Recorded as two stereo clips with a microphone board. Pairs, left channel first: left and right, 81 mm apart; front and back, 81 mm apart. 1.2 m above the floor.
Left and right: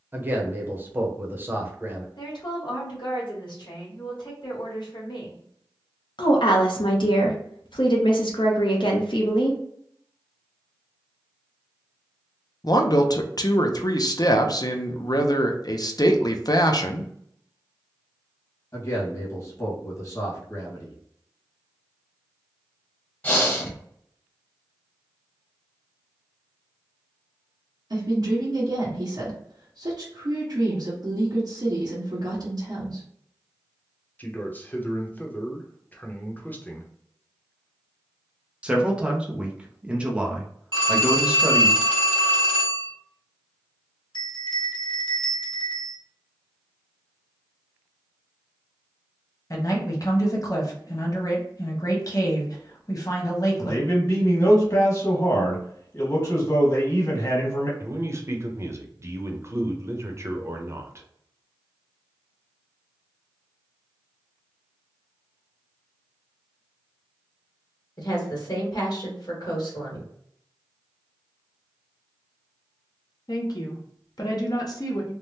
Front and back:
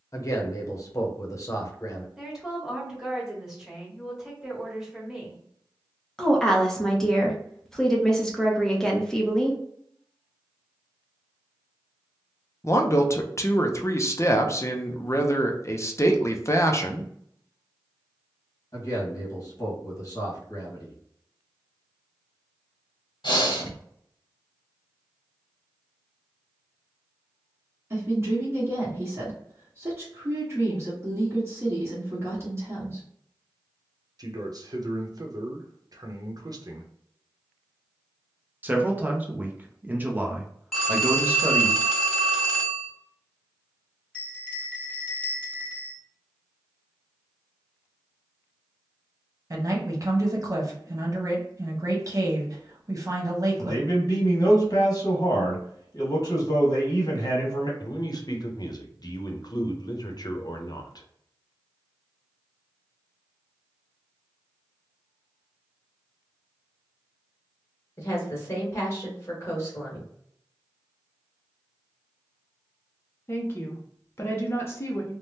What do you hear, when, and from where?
0.1 s a man speaking: 35° right, 0.8 m
2.2 s a woman speaking: 95° left, 1.3 m
6.2 s a woman speaking: 85° left, 0.8 m
12.6 s a man speaking: 55° left, 0.5 m
18.7 s a man speaking: 45° left, 1.5 m
23.2 s breathing: 25° left, 1.0 m
27.9 s a woman speaking: 125° right, 1.2 m
34.2 s a man speaking: 155° left, 0.8 m
38.6 s a man speaking: 150° right, 0.6 m
40.7 s a phone ringing: 85° right, 1.4 m
44.1 s a bell: 75° left, 1.5 m
49.5 s a man speaking: 135° left, 1.0 m
53.6 s a man speaking: 45° left, 1.5 m
57.8 s a man speaking: 35° right, 0.6 m
68.0 s a woman speaking: 55° left, 1.4 m
73.3 s a woman speaking: 55° left, 0.7 m